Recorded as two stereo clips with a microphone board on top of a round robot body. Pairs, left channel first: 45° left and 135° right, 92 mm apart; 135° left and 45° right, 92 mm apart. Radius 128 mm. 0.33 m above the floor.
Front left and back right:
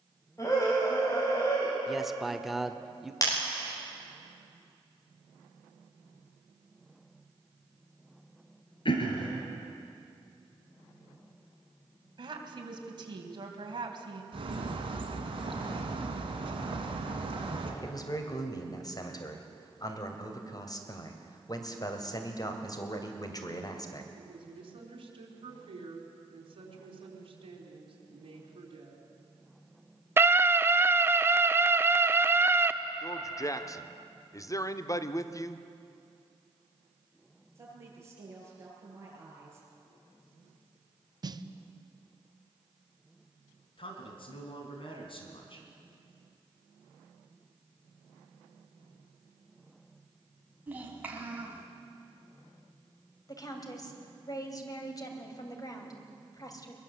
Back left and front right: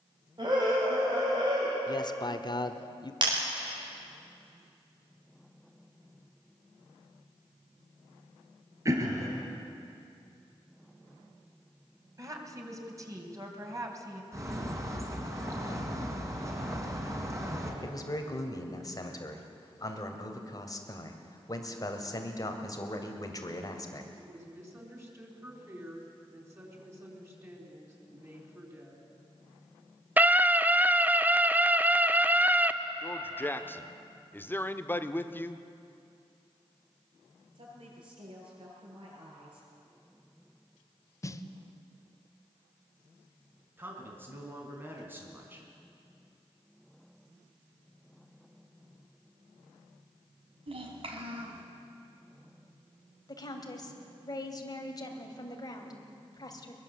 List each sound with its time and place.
0.4 s a scream: 10° right, 3.5 m
1.9 s a man speaking: 140° left, 1.4 m
3.2 s breaking glass: 10° right, 9.5 m
8.8 s throat clearing: 10° left, 3 m
12.2 s a woman speaking: 100° right, 3.5 m
14.3 s a bird: 105° right, 3 m
17.8 s a man speaking: 90° left, 2.5 m
24.1 s a woman speaking: 110° right, 4 m
30.2 s a scream: 100° right, 1.0 m
33.0 s a man speaking: 75° left, 1.1 m
37.5 s a woman speaking: 75° right, 8 m
41.2 s a snare drum: 175° right, 0.9 m
43.8 s a man speaking: 20° left, 4 m
50.7 s a child speaking: 65° right, 2.5 m
53.3 s a woman speaking: 90° left, 3 m